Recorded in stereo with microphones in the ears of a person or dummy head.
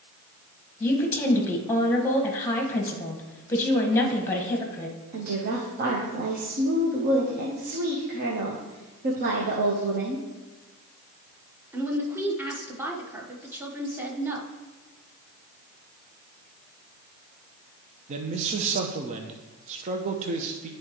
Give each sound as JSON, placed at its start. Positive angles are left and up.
{"t": 0.8, "sound": "a woman speaking", "side_deg": 20, "distance_m": 1.6}
{"t": 5.1, "sound": "a woman speaking", "side_deg": -55, "distance_m": 1.0}
{"t": 11.7, "sound": "a woman speaking", "side_deg": -10, "distance_m": 1.3}
{"t": 18.1, "sound": "a man speaking", "side_deg": -40, "distance_m": 0.7}